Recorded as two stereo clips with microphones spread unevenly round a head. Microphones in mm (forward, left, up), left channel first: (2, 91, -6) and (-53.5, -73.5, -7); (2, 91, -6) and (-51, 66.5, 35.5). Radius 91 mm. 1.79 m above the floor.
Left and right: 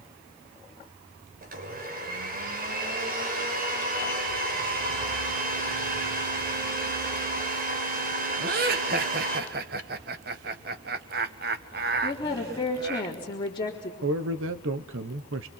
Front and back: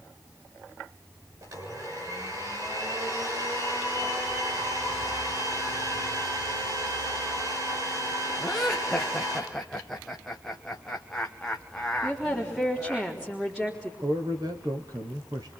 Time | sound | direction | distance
1.4 | a blender | 145° right | 6 m
8.4 | laughter | 65° right | 1.6 m
12.0 | a woman speaking | 135° left | 4 m
14.0 | a man speaking | 115° right | 1.2 m